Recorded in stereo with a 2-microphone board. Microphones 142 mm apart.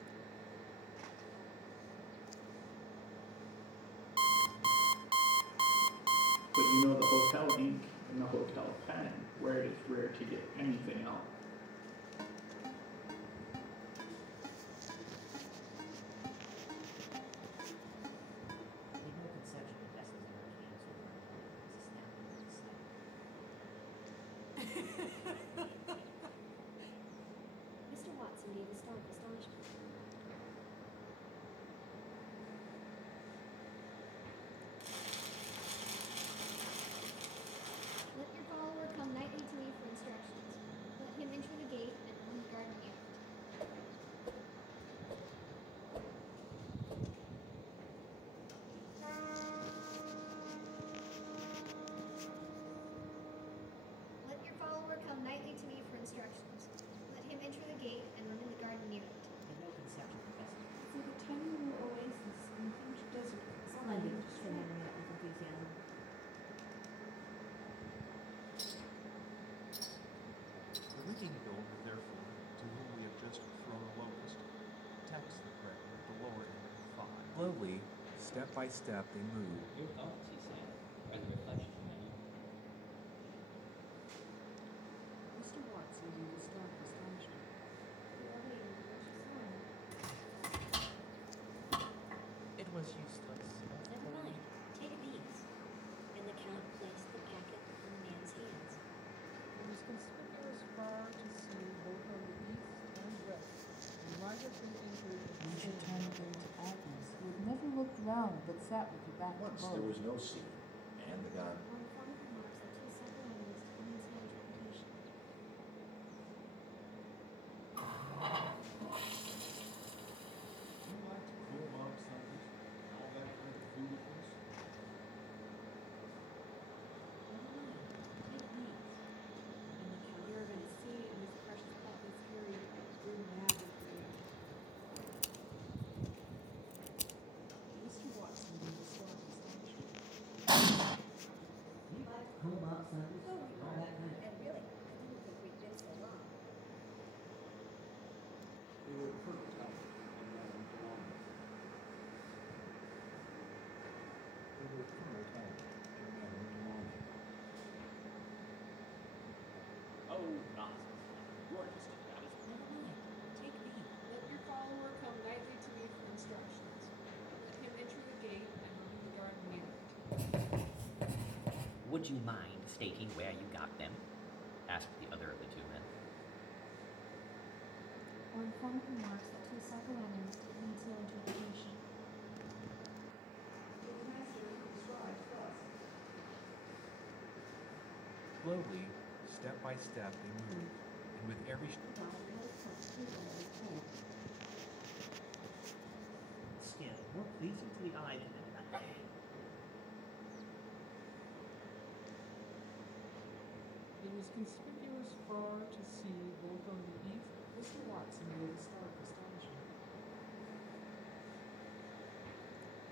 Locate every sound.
4.2 s an alarm clock: 45° right (ahead or behind), 0.7 m
6.6 s a man speaking: 70° right (ahead or behind), 7.5 m
12.2 s a ringtone: 25° right (ahead or behind), 1.2 m
19.0 s a man speaking: 60° right (ahead or behind), 8 m
24.6 s a giggle: 25° right (ahead or behind), 1.5 m
27.9 s a woman speaking: 50° right (ahead or behind), 6 m
34.8 s crumpling: 55° right (ahead or behind), 2 m
38.1 s a woman speaking: 60° right (ahead or behind), 6.5 m
43.6 s a whoosh: 35° right (ahead or behind), 1.1 m
49.0 s a trumpet: 70° right (ahead or behind), 4.5 m
54.2 s a woman speaking: 60° right (ahead or behind), 3.5 m
59.5 s a man speaking: 75° right (ahead or behind), 6 m
60.8 s a woman speaking: 50° right (ahead or behind), 6 m
63.7 s a woman speaking: 10° right (ahead or behind), 3 m
68.6 s a clink: 50° right (ahead or behind), 6 m
71.0 s a man speaking: 35° right (ahead or behind), 1.2 m
77.3 s a man speaking: 20° right (ahead or behind), 1.0 m
79.7 s a man speaking: 50° right (ahead or behind), 4 m
85.3 s a woman speaking: 40° right (ahead or behind), 2.5 m
88.1 s a woman speaking: 55° right (ahead or behind), 9.5 m
89.9 s chopping: 50° right (ahead or behind), 6.5 m
92.6 s a woman speaking: 5° left (ahead or behind), 0.9 m
93.9 s a woman speaking: 50° right (ahead or behind), 6.5 m
99.6 s a woman speaking: 30° right (ahead or behind), 1.0 m
105.4 s a woman speaking: 20° left (ahead or behind), 1.9 m
109.4 s a man speaking: 70° right (ahead or behind), 6.5 m
111.7 s a woman speaking: 65° right (ahead or behind), 8 m
117.7 s a running tap: 40° right (ahead or behind), 1.2 m
120.8 s a man speaking: 60° right (ahead or behind), 8 m
127.3 s a woman speaking: 40° right (ahead or behind), 3 m
130.3 s a woman speaking: 40° right (ahead or behind), 4.5 m
133.5 s scissors: 60° left (ahead or behind), 0.6 m
137.8 s a woman speaking: 70° right (ahead or behind), 5.5 m
140.5 s an explosion: 30° right (ahead or behind), 1.0 m
141.9 s a man speaking: 25° right (ahead or behind), 7.5 m
143.2 s a woman speaking: 45° right (ahead or behind), 4.5 m
148.8 s a man speaking: 40° right (ahead or behind), 9 m
154.6 s a man speaking: 65° right (ahead or behind), 4 m
160.1 s a man speaking: 60° right (ahead or behind), 6.5 m
162.5 s a woman speaking: 65° right (ahead or behind), 2.5 m
164.1 s a woman speaking: 55° right (ahead or behind), 3.5 m
170.1 s writing: 70° right (ahead or behind), 4.5 m
171.8 s a man speaking: 10° left (ahead or behind), 1.2 m
178.3 s a woman speaking: 35° right (ahead or behind), 1.8 m
181.3 s a snare drum: 70° right (ahead or behind), 4.5 m
183.8 s a woman speaking: 35° right (ahead or behind), 9.5 m
188.4 s a man speaking: 10° right (ahead or behind), 1.1 m
191.9 s a woman speaking: 60° right (ahead or behind), 8 m
196.6 s a man speaking: 15° right (ahead or behind), 3 m
198.5 s a sneeze: 10° right (ahead or behind), 1.1 m
204.0 s a woman speaking: 50° right (ahead or behind), 1.7 m
207.5 s a woman speaking: 30° right (ahead or behind), 7 m